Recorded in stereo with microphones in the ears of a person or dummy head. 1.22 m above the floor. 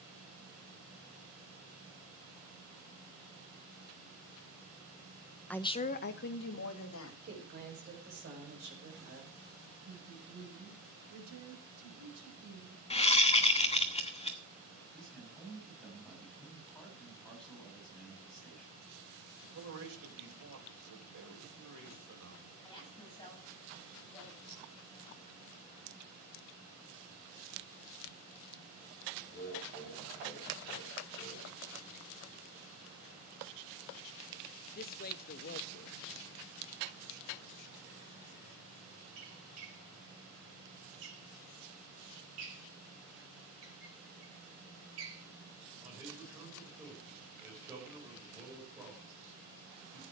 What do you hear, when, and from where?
5.5 s a woman speaking: 5° left (ahead or behind), 0.7 m; by 7.1 s 75° left (ahead or behind), 2.5 m
7.2 s a woman speaking: 50° right (ahead or behind), 5 m
9.8 s a woman speaking: 80° right, 5 m
12.9 s a whoosh: 30° left (ahead or behind), 1.2 m
14.9 s a man speaking: centre (ahead or behind), 7 m
19.4 s a man speaking: 90° right, 5 m
22.6 s a woman speaking: 20° left (ahead or behind), 8 m
24.4 s scissors: 30° left (ahead or behind), 9 m
29.3 s laughter: 45° left (ahead or behind), 7 m
34.8 s a man speaking: 45° left (ahead or behind), 0.7 m
39.1 s a squeak: 80° right, 4.5 m
45.8 s a man speaking: 10° right (ahead or behind), 5 m